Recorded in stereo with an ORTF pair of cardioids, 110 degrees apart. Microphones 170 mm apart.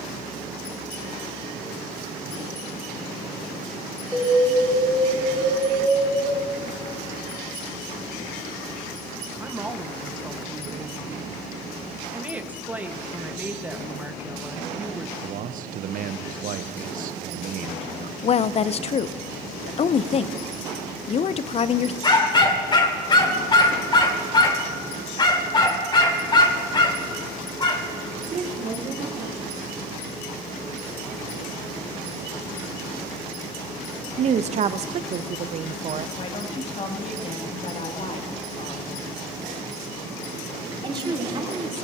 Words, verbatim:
My mom was told me. Let me explain when I made that remark when you were lost to the man whose wife is named. Well, that is true. Only think. You are depriving your... News travels quickly through the green forest. Why don't you tell me again that I lied? And truly, how can you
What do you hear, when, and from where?
4.1 s an alarm: 5° right, 6 m
9.4 s a woman speaking: 10° right, 1.4 m
15.2 s a man speaking: 55° right, 0.9 m
18.2 s a woman speaking: 40° left, 0.6 m
22.0 s a dog barking: 30° left, 2 m
28.2 s a woman speaking: 35° right, 3.5 m
34.2 s a woman speaking: 40° right, 0.7 m
36.2 s a woman speaking: 40° left, 2.5 m
40.8 s a woman speaking: 25° right, 6 m